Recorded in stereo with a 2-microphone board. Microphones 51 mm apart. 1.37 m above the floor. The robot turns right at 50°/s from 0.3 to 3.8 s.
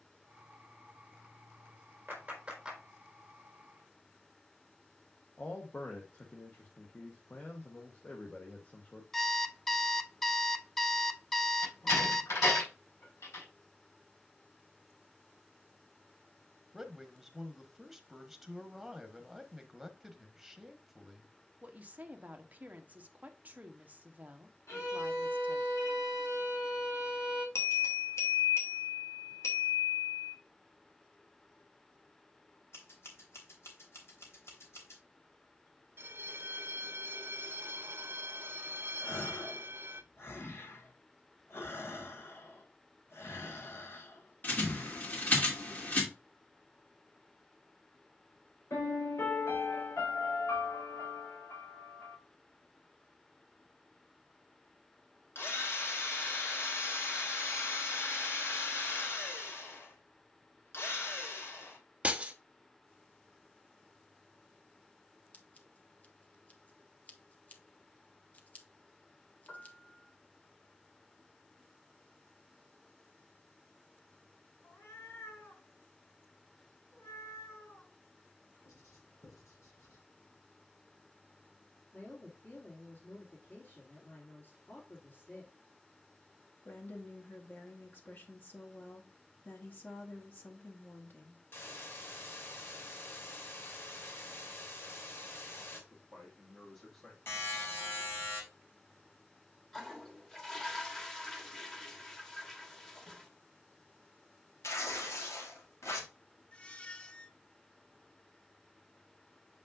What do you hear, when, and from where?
2.1 s a clap: 40° right (ahead or behind), 4.5 m; by 2.8 s 5° right (ahead or behind), 4.5 m
5.4 s a man speaking: 35° left (ahead or behind), 1.1 m
9.1 s an alarm clock: 5° left (ahead or behind), 0.6 m
11.6 s a door slam: 75° left (ahead or behind), 4.5 m
16.7 s a man speaking: 5° right (ahead or behind), 1.3 m
21.6 s a woman speaking: 30° right (ahead or behind), 1.1 m
24.7 s a violin: 75° left (ahead or behind), 4 m
27.6 s a bell: 85° left, 3 m
32.7 s scissors: 60° left (ahead or behind), 3 m
36.0 s a bell: 50° right (ahead or behind), 0.6 m
39.0 s a gasp: 55° left (ahead or behind), 1.1 m
44.4 s a bird: 40° left (ahead or behind), 2.5 m
48.7 s a piano: 75° left (ahead or behind), 4 m
55.4 s a drill: 65° left (ahead or behind), 2.5 m
62.0 s breaking glass: 25° right (ahead or behind), 0.8 m
65.3 s scissors: 35° left (ahead or behind), 1.2 m
69.5 s a piano: 30° left (ahead or behind), 1.7 m
74.6 s a cat meowing: 65° left (ahead or behind), 2 m
78.7 s writing: 80° left, 5.5 m
81.9 s a woman speaking: 45° left (ahead or behind), 2.5 m
86.7 s a woman speaking: 45° left (ahead or behind), 2.0 m
91.5 s a hiss: 55° left (ahead or behind), 2.5 m
95.9 s a man speaking: 25° left (ahead or behind), 2 m
97.3 s a buzzer: 55° left (ahead or behind), 3.5 m
99.7 s a toilet flushing: 10° left (ahead or behind), 1.5 m
104.6 s tearing paper: 80° left, 2.5 m
106.5 s a squeak: 25° left (ahead or behind), 1.0 m